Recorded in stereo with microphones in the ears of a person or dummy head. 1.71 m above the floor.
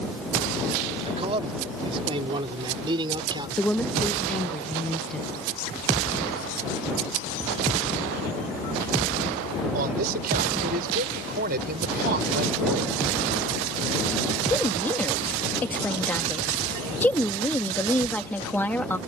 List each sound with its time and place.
1.1 s a man speaking: 30° right (ahead or behind); by 3.5 s 20° right (ahead or behind)
3.6 s a woman speaking: 10° left (ahead or behind)
9.7 s a man speaking: 45° right (ahead or behind)
14.5 s a woman speaking: 10° left (ahead or behind)